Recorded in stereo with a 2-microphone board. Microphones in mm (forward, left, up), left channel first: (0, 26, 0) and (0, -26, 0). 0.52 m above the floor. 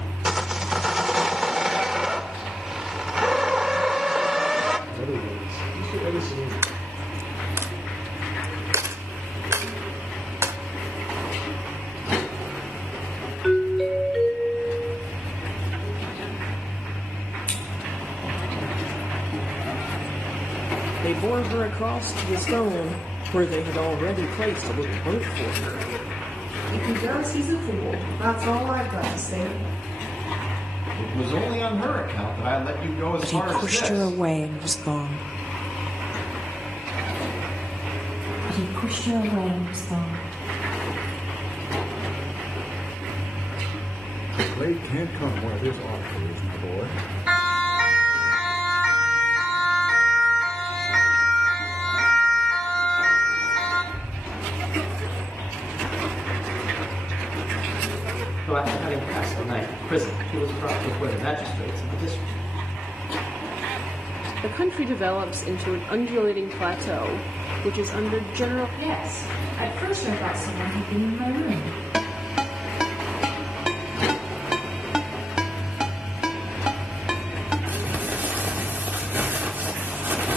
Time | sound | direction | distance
0.2 | sawing | 10° right (ahead or behind) | 0.9 m
4.9 | a man speaking | 35° right (ahead or behind) | 1.8 m
6.6 | a dropped coin | 55° right (ahead or behind) | 0.6 m
13.4 | a doorbell | centre (ahead or behind) | 2 m
17.5 | scissors | 30° left (ahead or behind) | 5 m
21.0 | a woman speaking | 40° left (ahead or behind) | 0.8 m
26.7 | a woman speaking | 55° right (ahead or behind) | 6.5 m
31.0 | a man speaking | 35° left (ahead or behind) | 6 m
33.2 | a woman speaking | centre (ahead or behind) | 0.8 m
38.5 | a woman speaking | 30° right (ahead or behind) | 3.5 m
44.4 | a man speaking | 55° left (ahead or behind) | 1.5 m
47.3 | a siren | 20° right (ahead or behind) | 6 m
53.9 | a bird | 75° right (ahead or behind) | 4 m
58.5 | a man speaking | 20° left (ahead or behind) | 4.5 m
64.4 | a woman speaking | 35° right (ahead or behind) | 0.8 m
68.8 | a woman speaking | 60° right (ahead or behind) | 6.5 m
71.9 | a ringtone | 15° right (ahead or behind) | 1.4 m
77.7 | crumpling | 40° right (ahead or behind) | 1.6 m